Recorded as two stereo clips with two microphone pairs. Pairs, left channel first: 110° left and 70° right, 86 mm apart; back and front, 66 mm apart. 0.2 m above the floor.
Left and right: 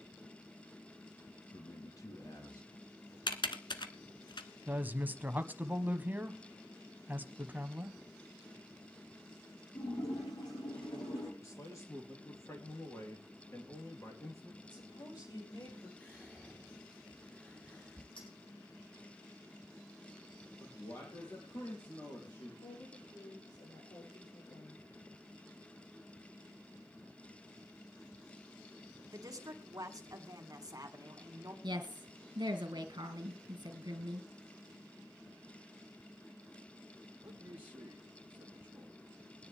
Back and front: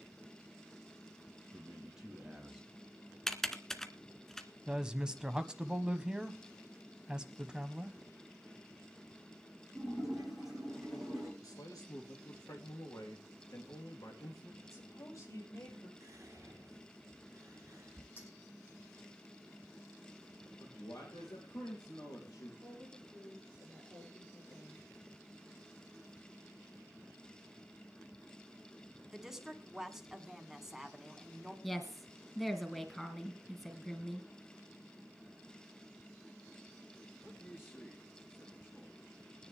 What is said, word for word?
Does Mister Huxtable live here? Asked the traveler. The slightest movement would frighten him away, and only by infinite. Suppose he may have. What does the prince know of you? The district west of Van Ness Avenue and north. Yes, there's a way, Carly, he said grimly.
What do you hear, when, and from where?
1.5 s a man speaking: 80° left, 2.5 m
3.3 s typing on a keyboard: 95° left, 1.0 m
4.7 s a woman speaking: 50° right, 1.1 m
9.8 s a splash: 90° left, 6.5 m
11.4 s a man speaking: 165° left, 3.5 m
14.6 s a woman speaking: 140° left, 7 m
16.0 s whispering: 40° left, 5.5 m
18.2 s a clink: 125° left, 5 m
20.6 s a man speaking: 145° left, 4.5 m
22.6 s a woman speaking: 110° left, 6.5 m
29.1 s a woman speaking: 80° right, 2.0 m
31.6 s a woman speaking: 95° right, 2.5 m
37.2 s a man speaking: 130° right, 2.5 m